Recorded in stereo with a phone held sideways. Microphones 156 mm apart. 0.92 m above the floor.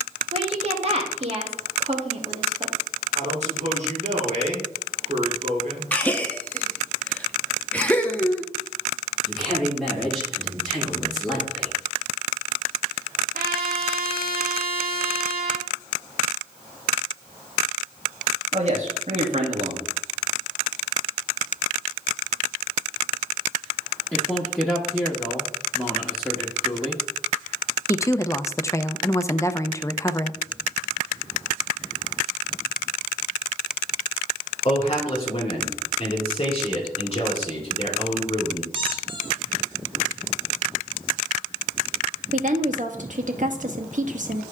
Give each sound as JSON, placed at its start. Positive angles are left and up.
{"t": 0.3, "sound": "a woman speaking", "side_deg": -45, "distance_m": 1.8}
{"t": 3.1, "sound": "a man speaking", "side_deg": -50, "distance_m": 3.0}
{"t": 5.9, "sound": "a gasp", "side_deg": 10, "distance_m": 0.8}
{"t": 9.3, "sound": "a man speaking", "side_deg": 0, "distance_m": 4.5}
{"t": 13.3, "sound": "a trumpet", "side_deg": -85, "distance_m": 1.5}
{"t": 18.5, "sound": "a man speaking", "side_deg": -50, "distance_m": 1.9}
{"t": 24.1, "sound": "a man speaking", "side_deg": 10, "distance_m": 1.1}
{"t": 27.9, "sound": "a woman speaking", "side_deg": 20, "distance_m": 0.5}
{"t": 34.6, "sound": "a man speaking", "side_deg": 40, "distance_m": 3.0}
{"t": 38.7, "sound": "a squeak", "side_deg": -35, "distance_m": 1.2}
{"t": 42.3, "sound": "a woman speaking", "side_deg": -60, "distance_m": 1.0}